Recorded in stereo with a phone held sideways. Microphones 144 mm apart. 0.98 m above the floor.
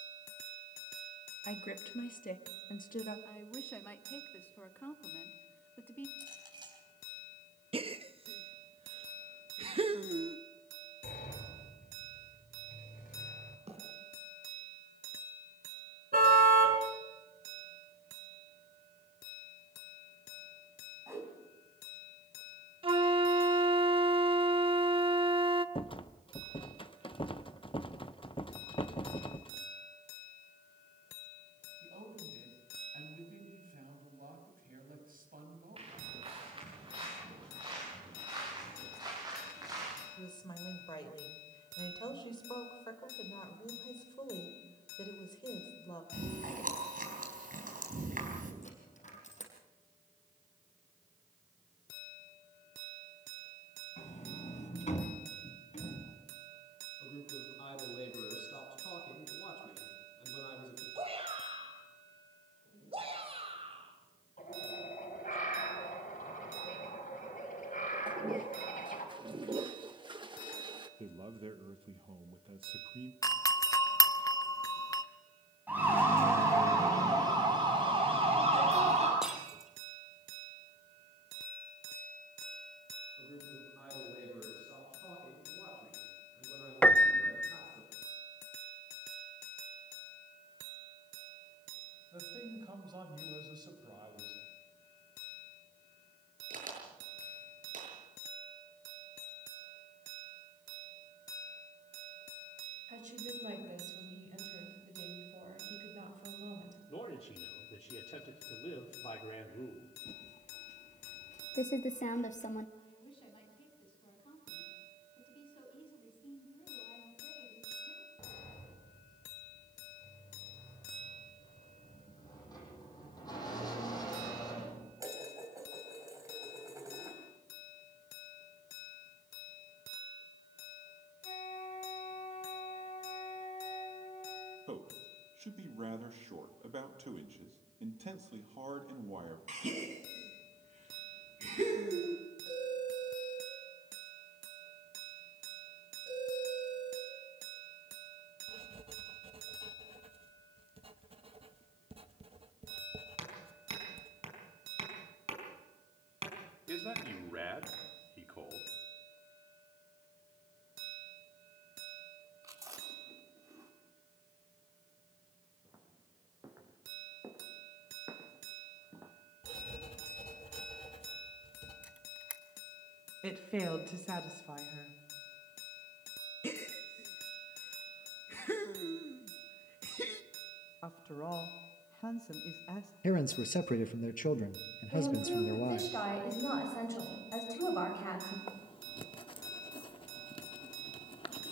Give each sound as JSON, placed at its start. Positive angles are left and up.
{"t": 1.4, "sound": "a woman speaking", "side_deg": 70, "distance_m": 1.6}
{"t": 3.2, "sound": "a woman speaking", "side_deg": 15, "distance_m": 1.6}
{"t": 6.2, "sound": "a clink", "side_deg": -35, "distance_m": 4.5}
{"t": 7.7, "sound": "a gasp", "side_deg": -40, "distance_m": 0.6}
{"t": 11.0, "sound": "a sliding door", "side_deg": 80, "distance_m": 3.0}
{"t": 13.7, "sound": "a bird", "side_deg": -50, "distance_m": 3.5}
{"t": 16.1, "sound": "a car horn", "side_deg": -80, "distance_m": 5.0}
{"t": 21.1, "sound": "a whoosh", "side_deg": -20, "distance_m": 3.5}
{"t": 22.8, "sound": "a flute", "side_deg": -40, "distance_m": 0.7}
{"t": 25.8, "sound": "a rattle", "side_deg": 35, "distance_m": 0.7}
{"t": 31.8, "sound": "a woman speaking", "side_deg": -85, "distance_m": 5.0}
{"t": 35.8, "sound": "footsteps", "side_deg": -40, "distance_m": 6.5}
{"t": 40.2, "sound": "a woman speaking", "side_deg": 30, "distance_m": 3.0}
{"t": 46.1, "sound": "chewing", "side_deg": -70, "distance_m": 5.0}
{"t": 48.6, "sound": "a dropped coin", "side_deg": 55, "distance_m": 3.5}
{"t": 54.0, "sound": "a sliding door", "side_deg": 55, "distance_m": 2.5}
{"t": 57.0, "sound": "a man speaking", "side_deg": 40, "distance_m": 8.5}
{"t": 61.0, "sound": "a shout", "side_deg": -40, "distance_m": 4.5}
{"t": 64.4, "sound": "a bird", "side_deg": 65, "distance_m": 5.0}
{"t": 68.0, "sound": "a toilet flushing", "side_deg": -35, "distance_m": 1.1}
{"t": 71.0, "sound": "a man speaking", "side_deg": -40, "distance_m": 1.1}
{"t": 73.2, "sound": "a doorbell", "side_deg": 25, "distance_m": 0.7}
{"t": 75.7, "sound": "a siren", "side_deg": -10, "distance_m": 8.5}
{"t": 79.2, "sound": "breaking glass", "side_deg": -5, "distance_m": 3.0}
{"t": 83.2, "sound": "a man speaking", "side_deg": -5, "distance_m": 10.0}
{"t": 86.8, "sound": "a piano", "side_deg": 10, "distance_m": 0.5}
{"t": 92.1, "sound": "a man speaking", "side_deg": -30, "distance_m": 4.5}
{"t": 96.5, "sound": "a crack", "side_deg": -70, "distance_m": 7.5}
{"t": 102.9, "sound": "a woman speaking", "side_deg": -60, "distance_m": 5.0}
{"t": 106.9, "sound": "a man speaking", "side_deg": 40, "distance_m": 2.5}
{"t": 110.0, "sound": "typing on a keyboard", "side_deg": 60, "distance_m": 0.9}
{"t": 112.8, "sound": "a woman speaking", "side_deg": 40, "distance_m": 8.5}
{"t": 118.2, "sound": "a sliding door", "side_deg": 25, "distance_m": 8.5}
{"t": 125.0, "sound": "dishes clattering", "side_deg": -25, "distance_m": 3.5}
{"t": 131.2, "sound": "a flute", "side_deg": 50, "distance_m": 1.9}
{"t": 134.7, "sound": "a man speaking", "side_deg": -50, "distance_m": 1.9}
{"t": 139.5, "sound": "a gasp", "side_deg": -55, "distance_m": 4.5}
{"t": 142.5, "sound": "a phone ringing", "side_deg": -35, "distance_m": 6.5}
{"t": 148.5, "sound": "writing", "side_deg": -40, "distance_m": 0.9}
{"t": 153.2, "sound": "hammering", "side_deg": -45, "distance_m": 5.0}
{"t": 156.7, "sound": "a man speaking", "side_deg": -15, "distance_m": 2.0}
{"t": 162.4, "sound": "chewing", "side_deg": -25, "distance_m": 3.5}
{"t": 165.7, "sound": "footsteps", "side_deg": -20, "distance_m": 5.0}
{"t": 169.4, "sound": "writing", "side_deg": 45, "distance_m": 2.5}
{"t": 171.8, "sound": "a camera shutter", "side_deg": -10, "distance_m": 1.1}
{"t": 173.2, "sound": "a woman speaking", "side_deg": -10, "distance_m": 1.5}
{"t": 176.4, "sound": "a gasp", "side_deg": 15, "distance_m": 0.9}
{"t": 180.8, "sound": "a man speaking", "side_deg": 25, "distance_m": 0.7}
{"t": 183.0, "sound": "a man speaking", "side_deg": 70, "distance_m": 0.7}
{"t": 184.9, "sound": "a woman speaking", "side_deg": 20, "distance_m": 5.5}
{"t": 188.5, "sound": "writing", "side_deg": 35, "distance_m": 0.8}